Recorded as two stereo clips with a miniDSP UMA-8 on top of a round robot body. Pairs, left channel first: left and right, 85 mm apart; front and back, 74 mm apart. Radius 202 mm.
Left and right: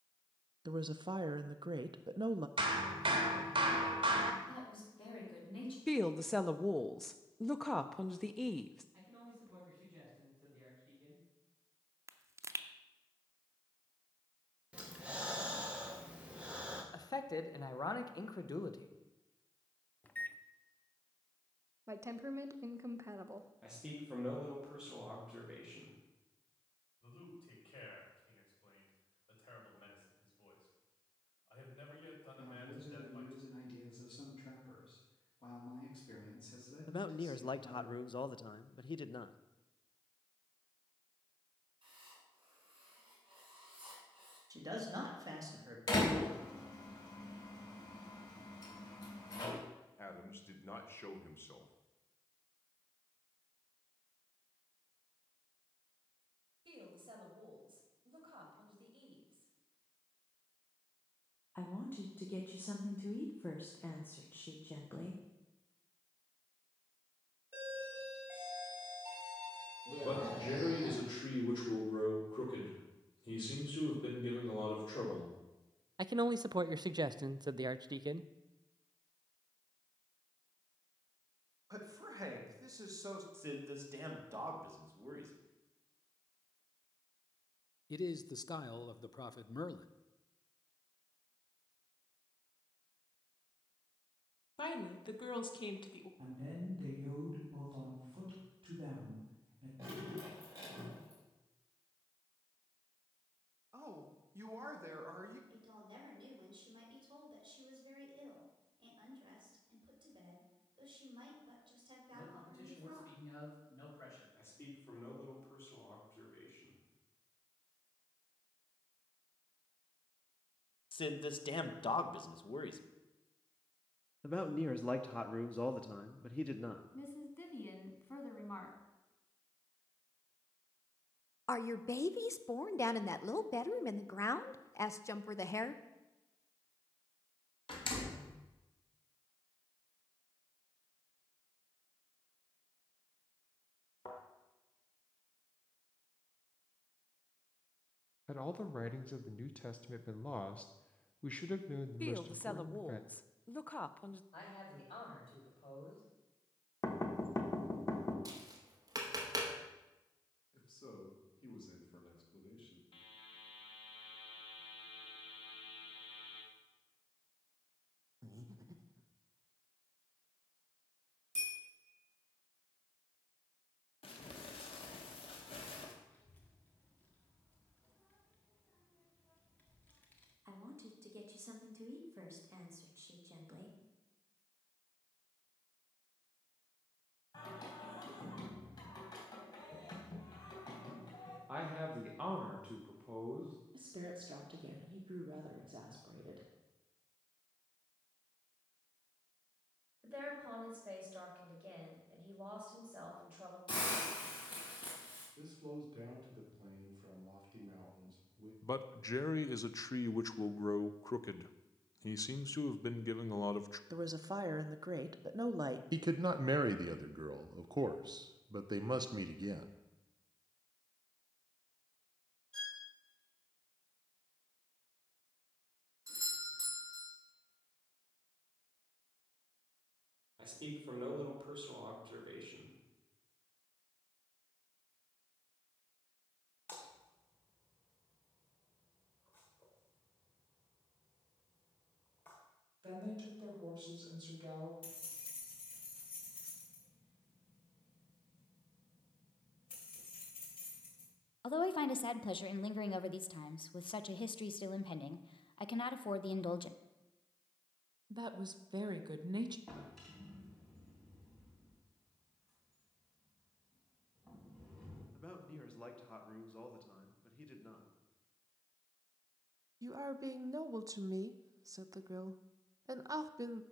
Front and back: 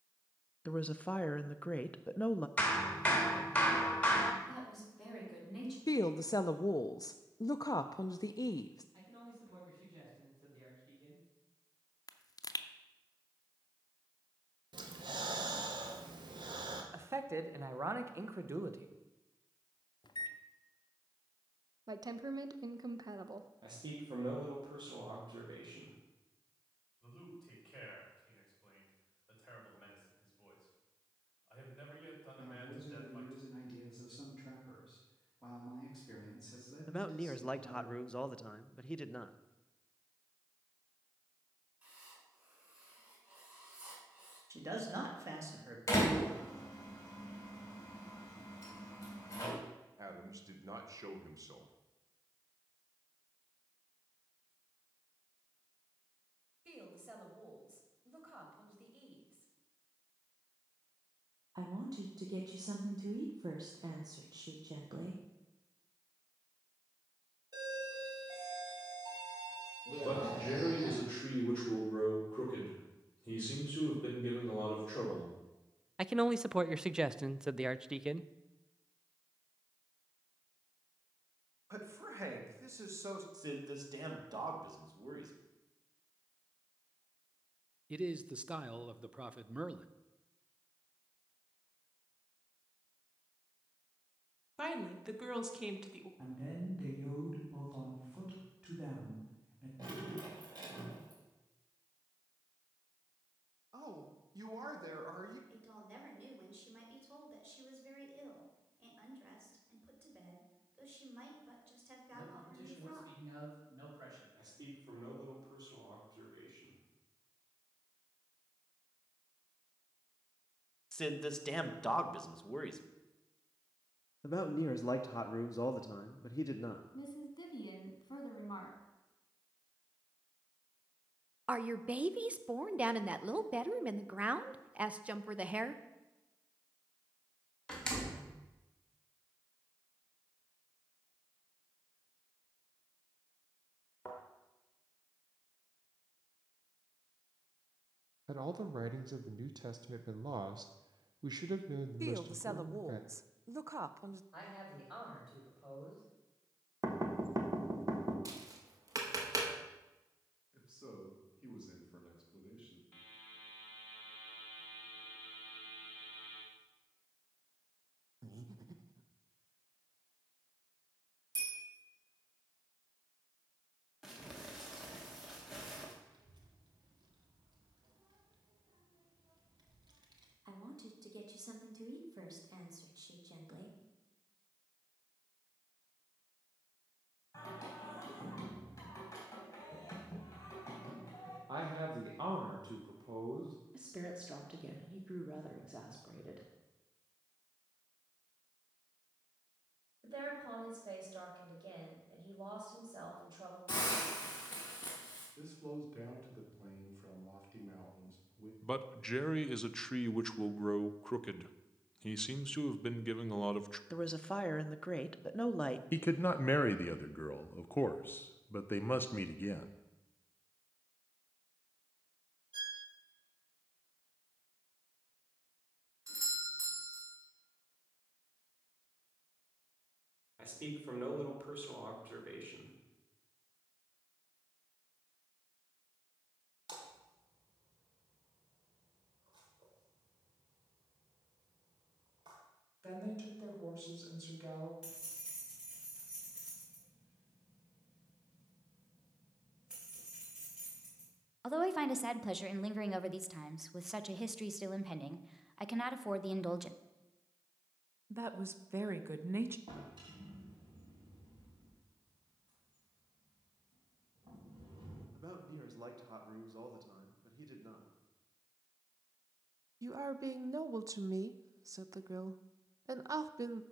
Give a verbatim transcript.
There was a fire in the grate, but no light. That was very good natured. Feel the cellar walls. Look up under the eaves. I can only support your suggestion, said the Archdeacon. Affected an ironic incredulity. My temperament incompatible. I speak from no little personal observation. Leloup, take care, King explained, a terrible menace in his voice. I have never yet done a man to death by... views and ideas of some trappers, while my experience has led... The mountaineers liked hot rooms all the time, but he did not. She does not fasten her... Adams did not show himself. Feel the cellar walls. Look up under the eaves. I wanted to get you something to eat first, answered she gently. But Jerry is a tree which will grow crooked. He seems to have been giving a lot of trouble. I can only support your suggestion, said the Archdeacon. But Frank, this is so... This damn dog business worries me. It is the style of the prophet Merlin. Finally, the girls came to the... And then they rode both on foot to them. And... Oh, you are there, are you? The doll never knew when she might be told that she was very ill, and undressed and put to bed, though she might but just have got no on her new frock. Speaking of, no pressure. I speak from no little personal observation. Sid, this damn dog business worries me. The mountaineers liked hot rooms all the time, but he did not. Missus Vivian further remarked. Are your babies born down in that little bedroom in the ground? Asked Jumper the Hare. Had all the writings of the New Testament been lost, we should have known the Feel the cellar walls. Event. Look up on... I have the honor to propose... If so, he was in for an explanation. I wanted to get you something to eat first, answered she gently. I have the honor to propose... His spirits dropped again. He grew rather exasperated. But thereupon his face darkened again, and he lost himself in trouble. This flows down to the plain from lofty mountains. With... But Jerry is a tree which will grow crooked. He seems to have been giving a lot of... Tr- there was a fire in the grate, but no light. He could not marry the other girl, of course, but they must meet again. I speak from no little personal observation. Then they took their horses and Sir Gallo. Although I find a sad pleasure in lingering over these times, with such a history still impending, I cannot afford the indulgence. That was very good natured. The mountaineers liked hot rooms all the time, but he did not. You are being noble to me, said the girl, and I've been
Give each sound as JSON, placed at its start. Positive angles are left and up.
{"t": 0.7, "sound": "a woman speaking", "azimuth_deg": -70, "distance_m": 0.5}
{"t": 2.6, "sound": "hammering", "azimuth_deg": -70, "distance_m": 0.9}
{"t": 4.4, "sound": "a woman speaking", "azimuth_deg": 90, "distance_m": 4.0}
{"t": 5.9, "sound": "a woman speaking", "azimuth_deg": 5, "distance_m": 0.5}
{"t": 8.9, "sound": "a man speaking", "azimuth_deg": -160, "distance_m": 5.0}
{"t": 12.1, "sound": "a pop", "azimuth_deg": -35, "distance_m": 0.6}
{"t": 14.7, "sound": "breathing", "azimuth_deg": -165, "distance_m": 1.0}
{"t": 16.9, "sound": "a man speaking", "azimuth_deg": 130, "distance_m": 0.9}
{"t": 20.0, "sound": "a microwave", "azimuth_deg": 20, "distance_m": 0.5}
{"t": 21.9, "sound": "a woman speaking", "azimuth_deg": -145, "distance_m": 0.7}
{"t": 23.6, "sound": "a man speaking", "azimuth_deg": -170, "distance_m": 1.7}
{"t": 27.0, "sound": "a man speaking", "azimuth_deg": 85, "distance_m": 4.5}
{"t": 32.4, "sound": "a man speaking", "azimuth_deg": 90, "distance_m": 2.5}
{"t": 36.9, "sound": "a man speaking", "azimuth_deg": 75, "distance_m": 0.5}
{"t": 41.8, "sound": "writing", "azimuth_deg": -115, "distance_m": 5.5}
{"t": 44.5, "sound": "a man speaking", "azimuth_deg": -135, "distance_m": 2.0}
{"t": 45.9, "sound": "a door slam", "azimuth_deg": 55, "distance_m": 2.5}
{"t": 50.0, "sound": "a man speaking", "azimuth_deg": 150, "distance_m": 1.4}
{"t": 56.6, "sound": "a woman speaking", "azimuth_deg": -110, "distance_m": 3.0}
{"t": 61.5, "sound": "a woman speaking", "azimuth_deg": 155, "distance_m": 1.0}
{"t": 67.5, "sound": "a doorbell", "azimuth_deg": -155, "distance_m": 4.5}
{"t": 70.0, "sound": "a man speaking", "azimuth_deg": 75, "distance_m": 3.5}
{"t": 76.0, "sound": "a man speaking", "azimuth_deg": -100, "distance_m": 0.5}
{"t": 81.7, "sound": "a man speaking", "azimuth_deg": -130, "distance_m": 1.7}
{"t": 83.3, "sound": "a man speaking", "azimuth_deg": -150, "distance_m": 1.9}
{"t": 87.9, "sound": "a man speaking", "azimuth_deg": 110, "distance_m": 0.6}
{"t": 94.6, "sound": "a woman speaking", "azimuth_deg": 100, "distance_m": 1.3}
{"t": 96.2, "sound": "a woman speaking", "azimuth_deg": -105, "distance_m": 3.0}
{"t": 99.8, "sound": "dripping", "azimuth_deg": -145, "distance_m": 5.0}
{"t": 103.7, "sound": "a woman speaking", "azimuth_deg": -150, "distance_m": 1.6}
{"t": 105.5, "sound": "a woman speaking", "azimuth_deg": -120, "distance_m": 3.5}
{"t": 112.1, "sound": "a man speaking", "azimuth_deg": 135, "distance_m": 3.0}
{"t": 114.4, "sound": "a man speaking", "azimuth_deg": 150, "distance_m": 3.0}
{"t": 120.9, "sound": "a man speaking", "azimuth_deg": 85, "distance_m": 0.9}
{"t": 124.2, "sound": "a man speaking", "azimuth_deg": 15, "distance_m": 0.7}
{"t": 126.9, "sound": "a woman speaking", "azimuth_deg": 30, "distance_m": 1.5}
{"t": 131.5, "sound": "a woman speaking", "azimuth_deg": 120, "distance_m": 0.7}
{"t": 137.7, "sound": "a door slam", "azimuth_deg": 80, "distance_m": 1.8}
{"t": 144.1, "sound": "a thud", "azimuth_deg": 70, "distance_m": 0.6}
{"t": 148.3, "sound": "a man speaking", "azimuth_deg": 165, "distance_m": 0.5}
{"t": 152.0, "sound": "a woman speaking", "azimuth_deg": 155, "distance_m": 0.6}
{"t": 154.3, "sound": "a man speaking", "azimuth_deg": 100, "distance_m": 5.0}
{"t": 156.8, "sound": "knocking", "azimuth_deg": 140, "distance_m": 1.3}
{"t": 158.2, "sound": "tapping", "azimuth_deg": -135, "distance_m": 1.3}
{"t": 160.5, "sound": "a man speaking", "azimuth_deg": 105, "distance_m": 2.5}
{"t": 162.9, "sound": "a buzzer", "azimuth_deg": 70, "distance_m": 1.5}
{"t": 168.2, "sound": "breathing", "azimuth_deg": -140, "distance_m": 0.6}
{"t": 171.3, "sound": "a bell", "azimuth_deg": -145, "distance_m": 5.0}
{"t": 174.0, "sound": "crumpling", "azimuth_deg": 95, "distance_m": 1.1}
{"t": 176.1, "sound": "a child speaking", "azimuth_deg": 160, "distance_m": 1.8}
{"t": 180.4, "sound": "a woman speaking", "azimuth_deg": -150, "distance_m": 2.0}
{"t": 187.3, "sound": "singing", "azimuth_deg": 60, "distance_m": 3.5}
{"t": 191.5, "sound": "a man speaking", "azimuth_deg": -165, "distance_m": 1.3}
{"t": 193.7, "sound": "a woman speaking", "azimuth_deg": -100, "distance_m": 1.2}
{"t": 200.0, "sound": "a woman speaking", "azimuth_deg": -160, "distance_m": 4.0}
{"t": 203.7, "sound": "a hiss", "azimuth_deg": 65, "distance_m": 0.5}
{"t": 205.3, "sound": "a man speaking", "azimuth_deg": -125, "distance_m": 3.5}
{"t": 208.6, "sound": "a man speaking", "azimuth_deg": 80, "distance_m": 0.7}
{"t": 213.9, "sound": "a woman speaking", "azimuth_deg": -75, "distance_m": 0.8}
{"t": 215.9, "sound": "a man speaking", "azimuth_deg": -60, "distance_m": 0.6}
{"t": 222.5, "sound": "a violin", "azimuth_deg": 175, "distance_m": 3.5}
{"t": 226.1, "sound": "a doorbell", "azimuth_deg": -140, "distance_m": 3.0}
{"t": 230.4, "sound": "a man speaking", "azimuth_deg": -115, "distance_m": 2.5}
{"t": 236.7, "sound": "a splash", "azimuth_deg": 160, "distance_m": 1.5}
{"t": 242.8, "sound": "a woman speaking", "azimuth_deg": -125, "distance_m": 5.5}
{"t": 244.8, "sound": "keys jangling", "azimuth_deg": 100, "distance_m": 4.0}
{"t": 251.4, "sound": "a woman speaking", "azimuth_deg": 95, "distance_m": 0.6}
{"t": 258.1, "sound": "a woman speaking", "azimuth_deg": -120, "distance_m": 0.7}
{"t": 259.7, "sound": "a drawer", "azimuth_deg": 180, "distance_m": 3.0}
{"t": 265.1, "sound": "a man speaking", "azimuth_deg": 165, "distance_m": 1.6}
{"t": 269.8, "sound": "a woman speaking", "azimuth_deg": -135, "distance_m": 0.6}